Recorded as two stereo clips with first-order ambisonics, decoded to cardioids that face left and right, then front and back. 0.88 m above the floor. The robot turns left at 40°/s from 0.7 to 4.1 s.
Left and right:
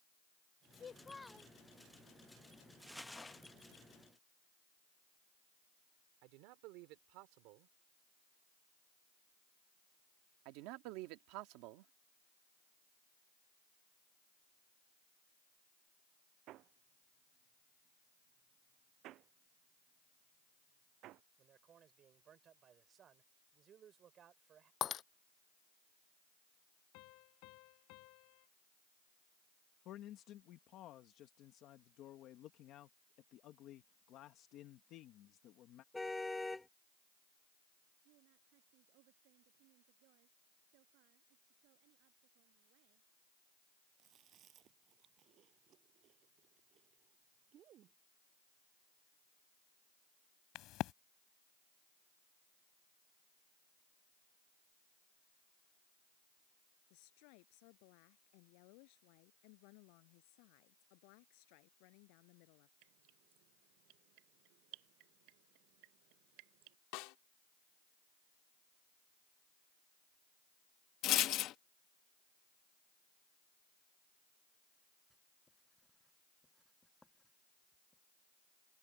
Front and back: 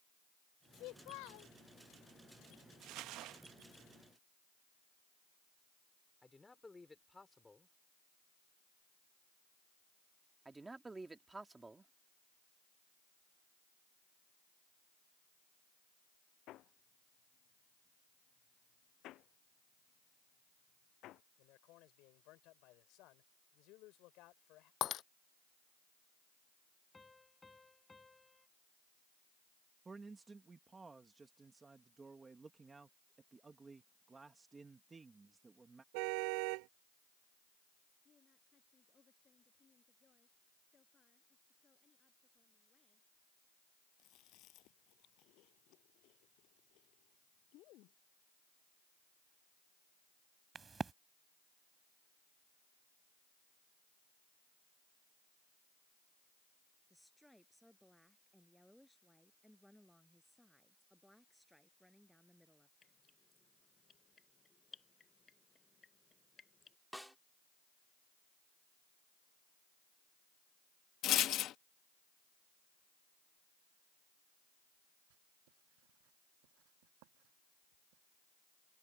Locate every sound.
0.7 s a child speaking: 30° left; by 1.5 s 5° right
2.8 s crumpling: 175° right; by 3.5 s 155° left
6.2 s a man speaking: 80° right
10.4 s a man speaking: 100° right
16.5 s hammering: 45° right
21.4 s a man speaking: 30° right
24.8 s breaking glass: 40° left
26.9 s a piano: 80° left
29.9 s a man speaking: 110° left
35.9 s a car horn: 175° left
38.0 s a woman speaking: 70° right
44.0 s chewing: 40° right
50.5 s a crack: 110° left
56.9 s a woman speaking: 90° left
62.8 s dripping: 70° right
66.9 s a snare drum: 90° left
71.0 s a rattle: 45° left
75.1 s writing: 170° left